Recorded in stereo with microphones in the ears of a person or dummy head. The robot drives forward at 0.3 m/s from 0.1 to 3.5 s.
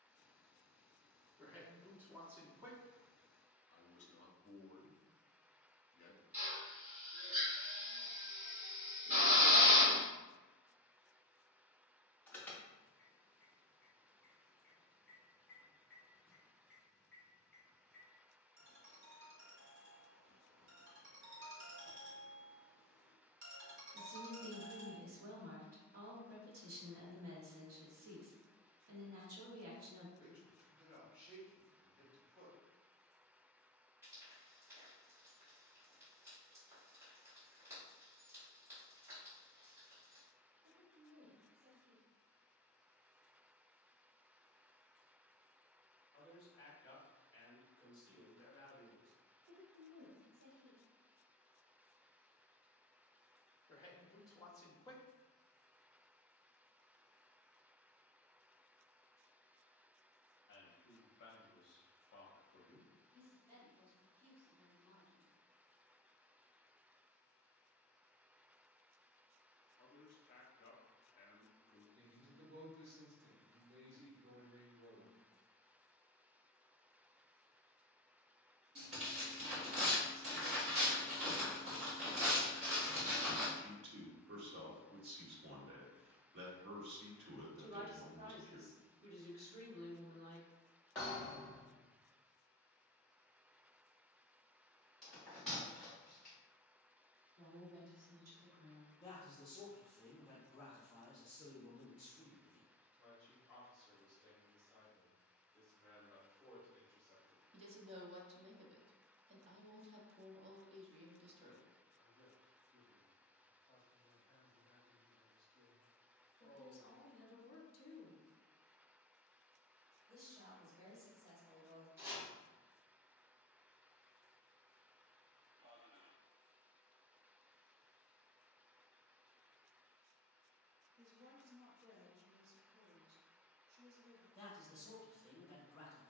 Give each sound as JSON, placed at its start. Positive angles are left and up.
{"t": 1.4, "sound": "a man speaking", "side_deg": -5, "distance_m": 0.8}
{"t": 3.7, "sound": "a man speaking", "side_deg": 40, "distance_m": 0.6}
{"t": 6.3, "sound": "a drill", "side_deg": -5, "distance_m": 1.5}
{"t": 12.3, "sound": "an alarm", "side_deg": 15, "distance_m": 0.5}
{"t": 18.6, "sound": "a ringtone", "side_deg": -60, "distance_m": 0.8}
{"t": 23.9, "sound": "a woman speaking", "side_deg": -55, "distance_m": 1.0}
{"t": 30.2, "sound": "a man speaking", "side_deg": -5, "distance_m": 1.6}
{"t": 34.0, "sound": "frying", "side_deg": -10, "distance_m": 1.4}
{"t": 40.6, "sound": "a woman speaking", "side_deg": -60, "distance_m": 1.0}
{"t": 46.1, "sound": "a man speaking", "side_deg": 25, "distance_m": 1.0}
{"t": 49.5, "sound": "a woman speaking", "side_deg": -80, "distance_m": 0.7}
{"t": 53.7, "sound": "a man speaking", "side_deg": 20, "distance_m": 0.6}
{"t": 60.5, "sound": "a man speaking", "side_deg": 60, "distance_m": 0.6}
{"t": 63.1, "sound": "a woman speaking", "side_deg": 15, "distance_m": 1.8}
{"t": 69.8, "sound": "a man speaking", "side_deg": 45, "distance_m": 0.7}
{"t": 72.0, "sound": "a man speaking", "side_deg": -50, "distance_m": 1.0}
{"t": 78.8, "sound": "tearing paper", "side_deg": -35, "distance_m": 0.8}
{"t": 83.6, "sound": "a man speaking", "side_deg": -60, "distance_m": 1.0}
{"t": 87.6, "sound": "a woman speaking", "side_deg": -35, "distance_m": 1.5}
{"t": 91.0, "sound": "a thud", "side_deg": 10, "distance_m": 1.2}
{"t": 95.0, "sound": "a bell", "side_deg": 5, "distance_m": 1.7}
{"t": 97.4, "sound": "a woman speaking", "side_deg": -45, "distance_m": 1.1}
{"t": 99.0, "sound": "a man speaking", "side_deg": 20, "distance_m": 0.6}
{"t": 103.0, "sound": "a man speaking", "side_deg": 10, "distance_m": 1.3}
{"t": 107.5, "sound": "a woman speaking", "side_deg": -30, "distance_m": 0.6}
{"t": 112.0, "sound": "a man speaking", "side_deg": 25, "distance_m": 1.1}
{"t": 116.4, "sound": "a woman speaking", "side_deg": 50, "distance_m": 0.7}
{"t": 120.1, "sound": "a woman speaking", "side_deg": -15, "distance_m": 2.0}
{"t": 122.0, "sound": "chopping", "side_deg": -10, "distance_m": 1.6}
{"t": 125.6, "sound": "a man speaking", "side_deg": -25, "distance_m": 0.7}
{"t": 131.0, "sound": "a woman speaking", "side_deg": -60, "distance_m": 0.8}
{"t": 134.3, "sound": "a man speaking", "side_deg": 20, "distance_m": 1.1}